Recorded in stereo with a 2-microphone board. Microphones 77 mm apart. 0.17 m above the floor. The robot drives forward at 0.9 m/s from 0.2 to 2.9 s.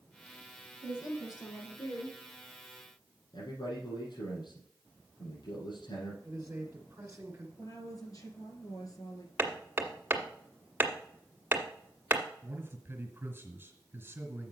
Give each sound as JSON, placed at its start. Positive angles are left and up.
{"t": 0.8, "sound": "a woman speaking", "side_deg": 50, "distance_m": 5.5}
{"t": 3.3, "sound": "a man speaking", "side_deg": 70, "distance_m": 5.5}
{"t": 6.2, "sound": "a man speaking", "side_deg": -20, "distance_m": 1.7}
{"t": 7.6, "sound": "a woman speaking", "side_deg": 50, "distance_m": 2.5}
{"t": 9.4, "sound": "hammering", "side_deg": -25, "distance_m": 1.3}
{"t": 12.4, "sound": "a man speaking", "side_deg": -30, "distance_m": 2.0}